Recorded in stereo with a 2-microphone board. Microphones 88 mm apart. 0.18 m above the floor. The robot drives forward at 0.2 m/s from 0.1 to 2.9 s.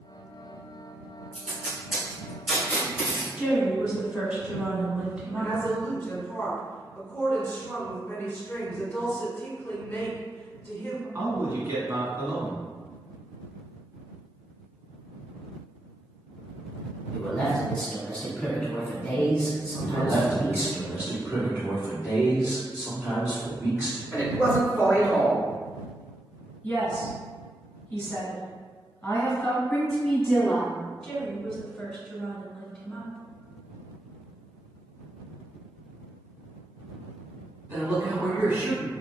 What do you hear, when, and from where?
1.3 s tape being pulled: 10° right (ahead or behind), 1.9 m; by 3.3 s 5° right (ahead or behind), 2 m
3.4 s a woman speaking: 15° right (ahead or behind), 1.0 m
5.4 s a woman speaking: 20° left (ahead or behind), 1.5 m
11.2 s a man speaking: 35° right (ahead or behind), 1.5 m
17.1 s a man speaking: 10° left (ahead or behind), 1.5 m
19.8 s a man speaking: 20° right (ahead or behind), 1.4 m
24.1 s a man speaking: 20° right (ahead or behind), 2.0 m
26.6 s a woman speaking: 25° left (ahead or behind), 1.1 m
29.7 s a woman speaking: 10° left (ahead or behind), 1.2 m
31.0 s a woman speaking: 10° left (ahead or behind), 1.4 m
37.7 s a man speaking: 25° right (ahead or behind), 1.4 m